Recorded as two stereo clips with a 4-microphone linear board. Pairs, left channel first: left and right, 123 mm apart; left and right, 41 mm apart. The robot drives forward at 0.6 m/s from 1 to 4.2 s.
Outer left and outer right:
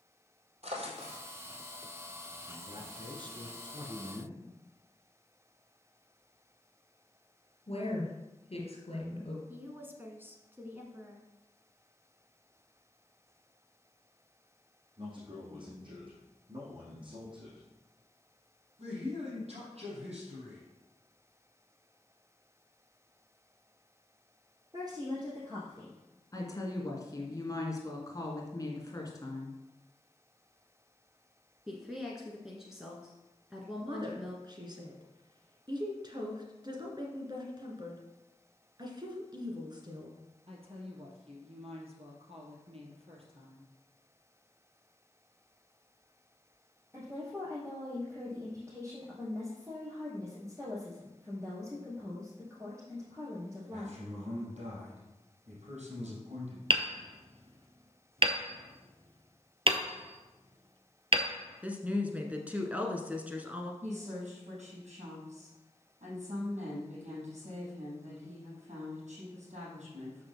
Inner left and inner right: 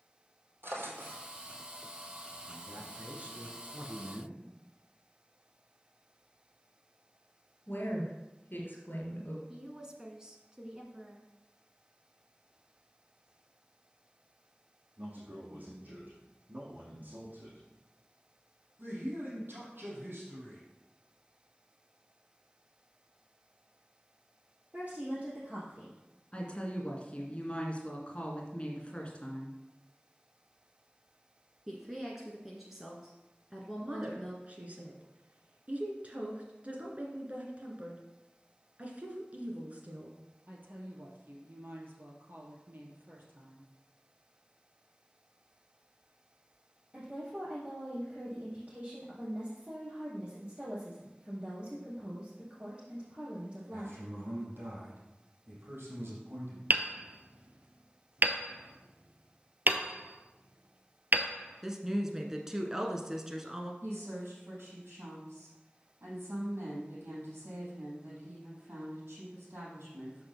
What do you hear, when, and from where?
0.6 s a drawer: 60° right (ahead or behind), 2 m
2.5 s a man speaking: 35° right (ahead or behind), 2 m; by 4.4 s 40° right (ahead or behind), 2 m
7.7 s a woman speaking: 55° left (ahead or behind), 2.5 m
9.5 s a woman speaking: 15° right (ahead or behind), 1.3 m
15.0 s a man speaking: 45° right (ahead or behind), 3.5 m
18.8 s a man speaking: 60° right (ahead or behind), 4.5 m
24.7 s a woman speaking: 35° right (ahead or behind), 3 m
26.3 s a woman speaking: 30° left (ahead or behind), 1.9 m
31.7 s a woman speaking: 5° right (ahead or behind), 1.3 m
33.8 s a woman speaking: 35° right (ahead or behind), 2 m
40.5 s a woman speaking: 55° right (ahead or behind), 2.5 m
46.9 s a woman speaking: 25° right (ahead or behind), 3 m
53.7 s a man speaking: 65° right (ahead or behind), 5 m
56.7 s hammering: 50° right (ahead or behind), 1.0 m
61.6 s a woman speaking: 10° right (ahead or behind), 1.2 m
63.8 s a woman speaking: 75° right (ahead or behind), 5 m